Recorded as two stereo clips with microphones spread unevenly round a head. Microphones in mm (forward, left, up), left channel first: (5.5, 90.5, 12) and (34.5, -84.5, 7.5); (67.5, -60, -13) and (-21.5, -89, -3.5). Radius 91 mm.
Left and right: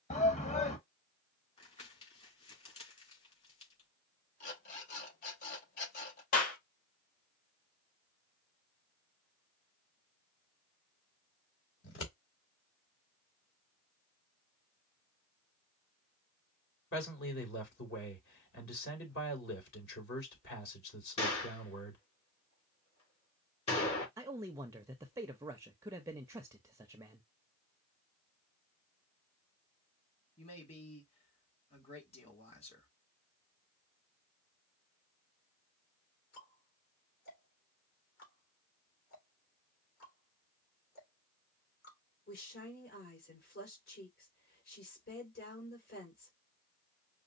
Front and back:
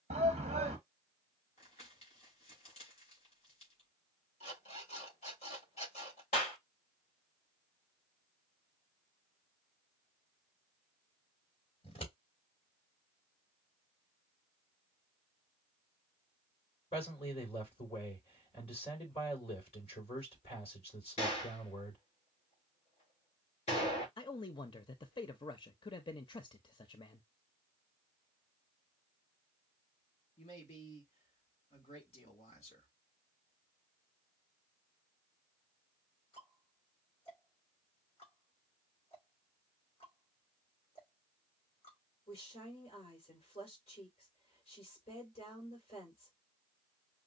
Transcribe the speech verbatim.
Presently they left the way, and descended by a lift and traversed a passage that sloped downward. I only wonder that the fate of Russia could have been entrusted to such a man. You may be a great deal wiser. With shining eyes and flushed cheeks, she sped down the fence,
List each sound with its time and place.
0.1 s a shout: 155° left, 1.3 m
1.6 s crumpling: 45° left, 3 m
4.4 s an alarm clock: 65° left, 3.5 m
6.3 s a clap: 55° left, 2.5 m
11.8 s scissors: 75° left, 3 m
16.9 s a man speaking: 70° left, 3 m
21.2 s a gunshot: 45° left, 3 m
24.2 s a man speaking: 10° right, 0.6 m
30.4 s a man speaking: 45° left, 2 m
36.3 s ticking: 65° left, 3 m
42.3 s a woman speaking: 65° left, 3 m